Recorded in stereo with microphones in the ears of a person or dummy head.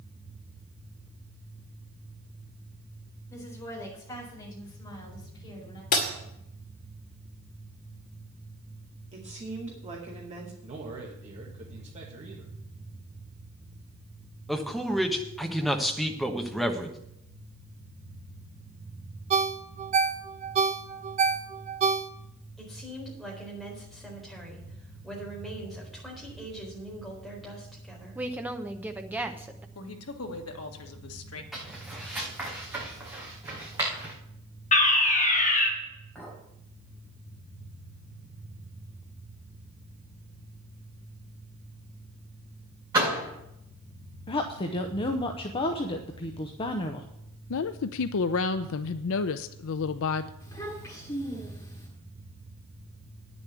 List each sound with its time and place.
3.3 s a woman speaking: 20° left (ahead or behind), 4.5 m; by 5.8 s 30° left (ahead or behind), 6 m
5.9 s breaking glass: 50° left (ahead or behind), 2 m
9.1 s a woman speaking: 25° right (ahead or behind), 2.5 m
10.6 s a man speaking: 30° right (ahead or behind), 1.8 m
14.5 s a man speaking: 5° left (ahead or behind), 1.1 m
19.3 s a ringtone: 40° right (ahead or behind), 0.5 m
22.6 s a woman speaking: 10° left (ahead or behind), 4 m
28.1 s a woman speaking: 5° right (ahead or behind), 1.0 m
29.8 s a woman speaking: 80° left, 1.8 m
31.5 s footsteps: 5° left (ahead or behind), 4.5 m; by 34.1 s 15° right (ahead or behind), 5.5 m
34.7 s a fire alarm: 40° left (ahead or behind), 1.2 m
36.1 s a clink: 10° left (ahead or behind), 6 m
42.9 s a door slam: 15° right (ahead or behind), 7 m
44.3 s a woman speaking: 30° left (ahead or behind), 0.9 m
47.5 s a woman speaking: 75° left (ahead or behind), 0.5 m
50.4 s a child speaking: 20° left (ahead or behind), 9 m